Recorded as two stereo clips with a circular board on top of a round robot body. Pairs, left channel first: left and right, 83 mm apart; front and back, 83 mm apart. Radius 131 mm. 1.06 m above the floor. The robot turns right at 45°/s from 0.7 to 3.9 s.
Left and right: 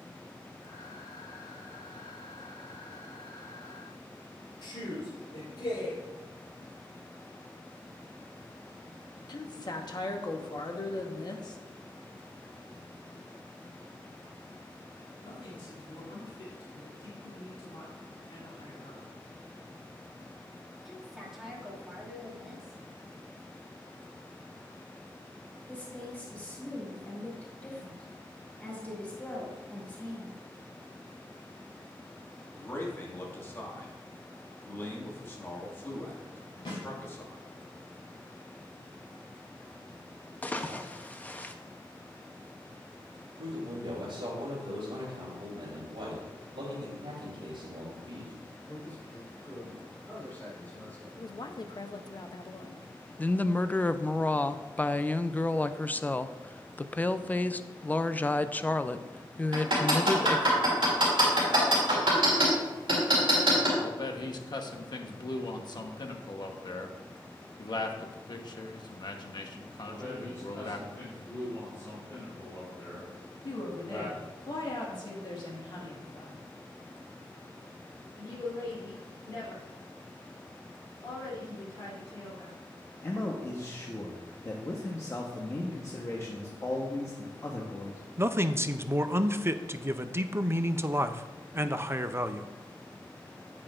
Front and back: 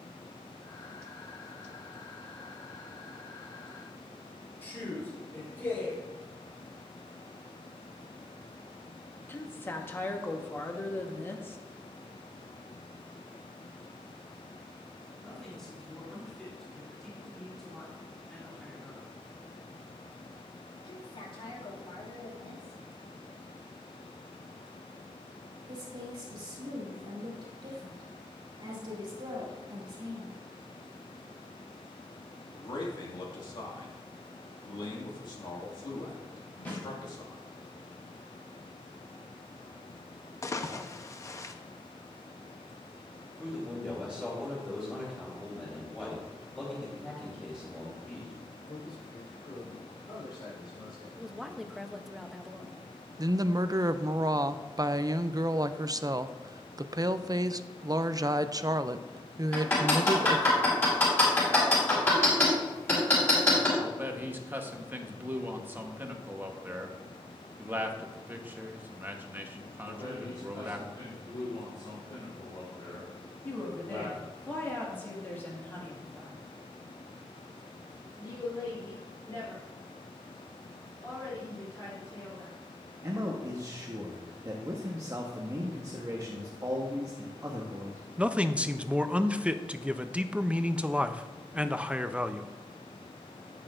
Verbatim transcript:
Choose a game. Can satire go farther than this? Nothing seems more unfit to deep into my anger. Can satire go farther than this? His face was smooth and looked different, as did his throat and his hand. The gray thing looked aside. Gleam with a snarl flew at it and struck aside. Through the window, I saw one of those unaccountable men in white, lugging a packing case along the beat. It was widely prevalent throughout Babylon. Then the murder of Marah by a young girl like herself, the pale-faced, large-eyed Charlotte, who had committed a... I'll bet he's cussing things blue on some pinnacle up there. He laughed at the pictures, imagination conjured, he wrote out things blue on some pinnacle up there. You over there, fly out and see if there's any honey to find. You a lady, never. Already can be tied to Taylor. Emerald is sure that with himself the main consideration is always the other world. Nothing seems more unfit to give a deeper meaning to life and a higher value.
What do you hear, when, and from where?
4.6 s a man speaking: 65° left, 4.5 m
9.3 s a woman speaking: 60° left, 1.3 m
15.2 s a man speaking: 85° left, 2.5 m
20.9 s a woman speaking: 5° right, 2.5 m
25.7 s a woman speaking: 160° left, 3.5 m
32.5 s a man speaking: 30° left, 2 m
36.6 s a snare drum: 70° left, 4.5 m
40.4 s a splash: 30° left, 0.9 m
43.4 s a man speaking: 75° right, 2.5 m
48.7 s a man speaking: 25° left, 4 m
51.2 s a woman speaking: 95° left, 0.9 m
53.2 s a woman speaking: 155° left, 0.6 m
59.5 s hammering: 65° right, 4 m
63.8 s a man speaking: 115° left, 1.2 m
69.8 s a man speaking: 30° left, 3.5 m
73.4 s a woman speaking: 65° left, 1.9 m
78.2 s a woman speaking: 50° left, 4 m
83.0 s a man speaking: 135° left, 1.2 m
88.2 s a man speaking: 115° right, 0.7 m